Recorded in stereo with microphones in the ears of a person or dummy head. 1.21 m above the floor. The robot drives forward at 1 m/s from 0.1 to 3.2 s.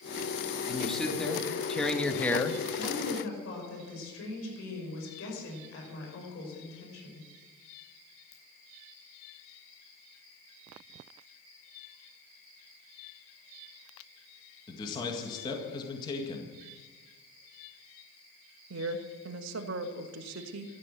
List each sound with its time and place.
0.7 s a man speaking: 5° left (ahead or behind), 3 m; by 2.6 s 15° left (ahead or behind), 0.9 m
2.8 s a woman speaking: 80° left, 5.5 m; by 7.2 s 85° left, 5.5 m
8.3 s a ringtone: 85° left, 5 m
14.7 s a man speaking: 25° left (ahead or behind), 1.9 m
18.7 s a woman speaking: 80° right, 1.3 m